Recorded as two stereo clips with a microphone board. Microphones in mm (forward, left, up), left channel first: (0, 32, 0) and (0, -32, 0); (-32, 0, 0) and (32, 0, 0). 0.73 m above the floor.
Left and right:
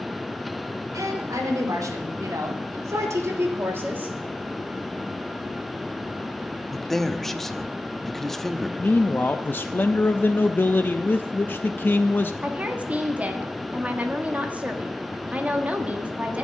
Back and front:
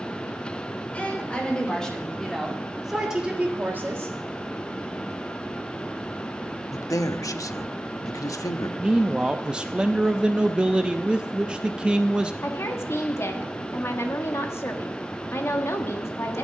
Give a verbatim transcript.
And I'm a new Martian, you know, so I teach a few courses. But there, she said, look at his finger. Meanwhile, the splendor of the nobility with which the king was. My parents being dead, and my memory not certain, I know no means of identity.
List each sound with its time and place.
0.9 s a woman speaking: 110° right, 3 m; by 4.2 s 35° right, 1.8 m
6.7 s a man speaking: 175° left, 0.8 m
8.8 s a man speaking: 65° left, 0.5 m
12.4 s a woman speaking: 150° right, 1.4 m